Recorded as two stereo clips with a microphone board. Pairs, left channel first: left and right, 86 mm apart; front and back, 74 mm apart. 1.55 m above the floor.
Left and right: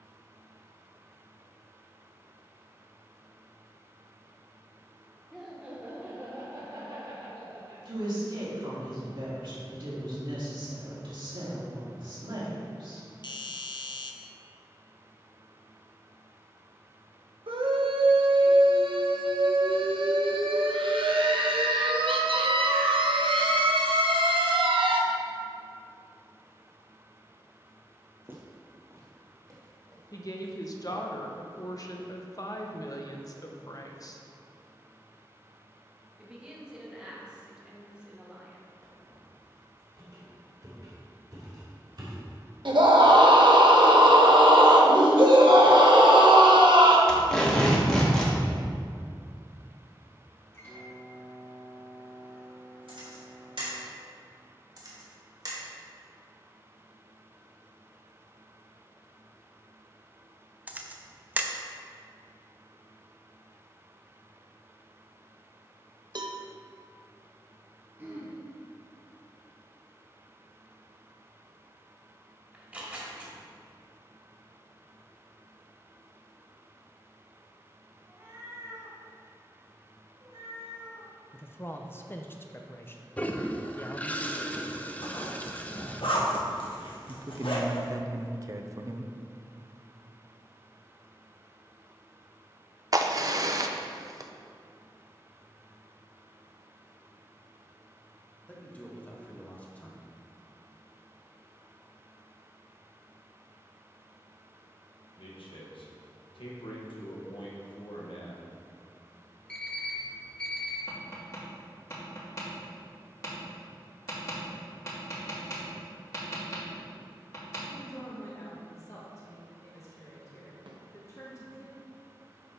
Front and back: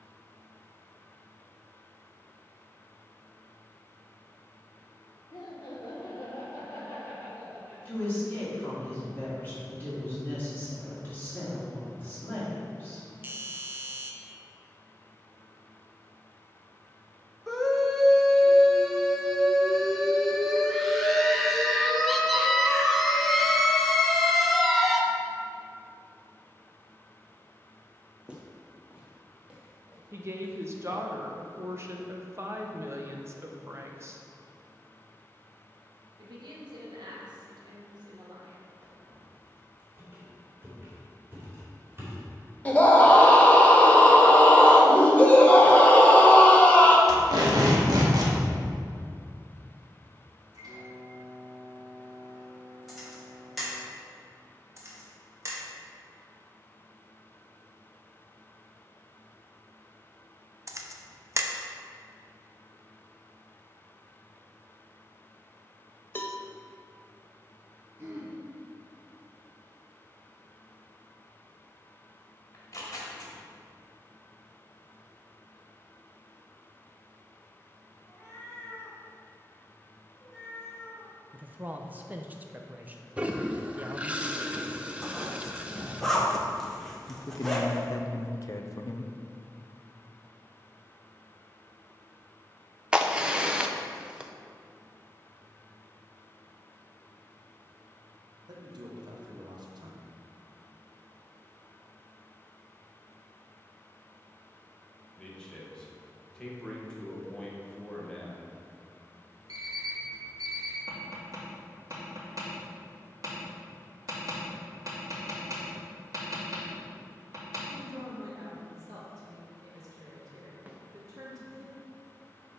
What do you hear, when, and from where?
5.3 s laughter: 5° left, 1.5 m; by 7.8 s 55° right, 4.5 m
7.8 s a woman speaking: 65° right, 3 m
13.2 s a doorbell: 120° left, 0.7 m
17.5 s a scream: 90° right, 0.9 m
28.3 s footsteps: 120° right, 1.7 m; by 31.0 s 110° right, 3 m
30.1 s a woman speaking: 130° left, 0.9 m
36.2 s a woman speaking: 170° right, 1.7 m
38.8 s a squeak: 125° right, 3 m
42.6 s a scream: 70° right, 1.4 m
47.1 s tape being pulled: 170° left, 1.5 m
50.5 s a microwave: 150° left, 2.5 m
52.9 s a camera shutter: 90° right, 3 m
54.8 s a camera shutter: 130° right, 1.6 m
60.7 s a camera shutter: 155° right, 0.7 m
66.2 s a cowbell: 60° right, 0.6 m
68.0 s throat clearing: 145° right, 1.8 m
72.5 s tearing paper: 25° right, 1.9 m
78.0 s a cat meowing: 50° right, 2 m
81.3 s a man speaking: 130° left, 0.5 m
83.2 s a toilet flushing: 135° left, 0.5 m
85.0 s a zipper: 85° left, 1.3 m
87.1 s a man speaking: 40° right, 0.6 m
92.9 s a crack: 110° right, 0.5 m
98.5 s a man speaking: 165° left, 1.1 m
105.2 s a man speaking: 75° left, 1.5 m
109.5 s an alarm clock: 165° left, 2.0 m
110.9 s tapping: 140° left, 3 m
117.7 s a woman speaking: 145° left, 2.5 m
120.7 s a snare drum: 110° right, 0.8 m